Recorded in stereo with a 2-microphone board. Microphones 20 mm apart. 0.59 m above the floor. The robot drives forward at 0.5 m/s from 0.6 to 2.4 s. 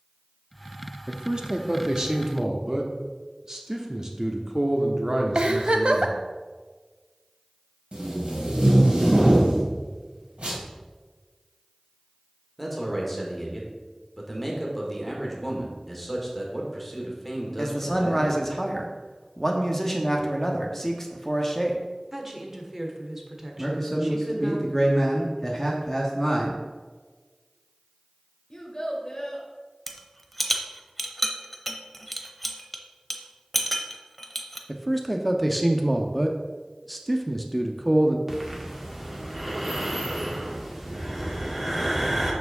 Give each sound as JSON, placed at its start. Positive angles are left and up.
{"t": 1.1, "sound": "a man speaking", "side_deg": -40, "distance_m": 0.8}
{"t": 5.3, "sound": "a giggle", "side_deg": -60, "distance_m": 0.7}
{"t": 7.9, "sound": "tape being pulled", "side_deg": -75, "distance_m": 3.0}
{"t": 12.6, "sound": "a man speaking", "side_deg": 5, "distance_m": 1.9}
{"t": 17.6, "sound": "a man speaking", "side_deg": 20, "distance_m": 1.0}
{"t": 22.1, "sound": "a woman speaking", "side_deg": -20, "distance_m": 1.4}
{"t": 23.6, "sound": "a man speaking", "side_deg": 20, "distance_m": 1.2}
{"t": 28.5, "sound": "a child speaking", "side_deg": 35, "distance_m": 1.5}
{"t": 29.9, "sound": "a rattle", "side_deg": 5, "distance_m": 0.7}
{"t": 34.7, "sound": "a man speaking", "side_deg": 10, "distance_m": 0.6}
{"t": 38.3, "sound": "breathing", "side_deg": -10, "distance_m": 1.6}